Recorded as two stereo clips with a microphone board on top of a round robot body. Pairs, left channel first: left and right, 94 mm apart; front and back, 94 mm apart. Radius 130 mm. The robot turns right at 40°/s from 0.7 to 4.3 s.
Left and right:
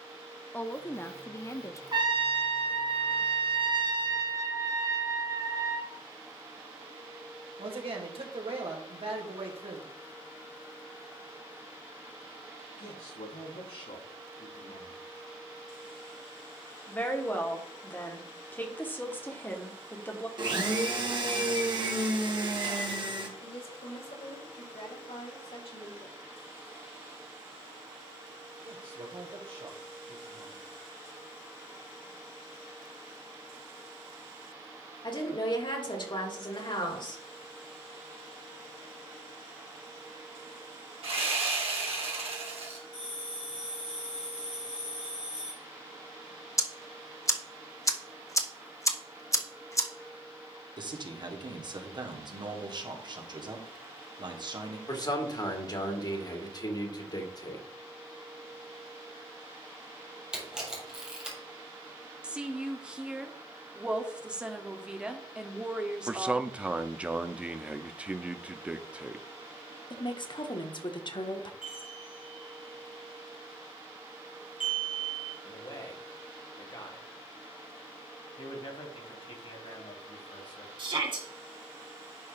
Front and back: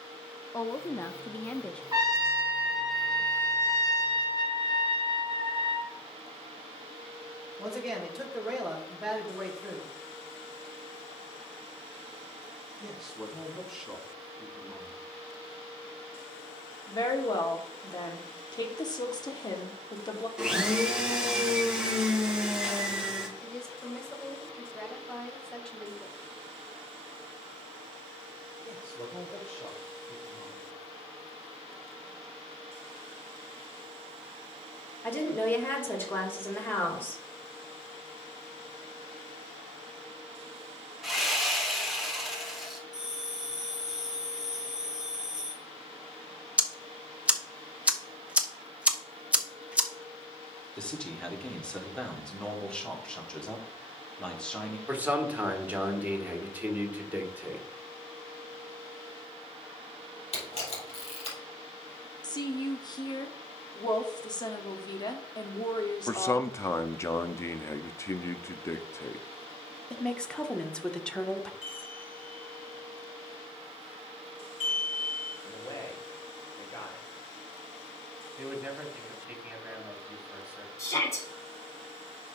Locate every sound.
0.5 s a woman speaking: 30° left, 0.9 m; by 1.8 s 75° left, 0.9 m
1.9 s a trumpet: 130° right, 1.5 m; by 5.9 s 35° right, 1.5 m
7.6 s a man speaking: 95° right, 2.5 m
12.8 s a man speaking: 90° left, 4.5 m
16.9 s a woman speaking: 25° left, 1.8 m
20.4 s a blender: 100° right, 2 m
23.4 s a woman speaking: 80° left, 3 m
28.6 s a man speaking: 65° right, 2 m
35.0 s a woman speaking: 65° left, 3 m
41.0 s sawing: 90° right, 2.5 m
42.9 s a bell: 95° left, 4 m
46.6 s ticking: 115° left, 1.5 m
50.8 s a man speaking: 75° right, 1.7 m
54.9 s a man speaking: 110° left, 1.9 m
60.3 s a camera shutter: 5° right, 4 m
62.2 s a woman speaking: 15° right, 1.4 m
66.1 s a man speaking: 20° right, 0.8 m
69.9 s a woman speaking: 80° left, 1.3 m
71.6 s a chime: 10° right, 3.5 m
75.4 s a man speaking: 50° left, 2.5 m
78.4 s a man speaking: 100° left, 2.5 m
80.8 s a shout: 60° right, 3 m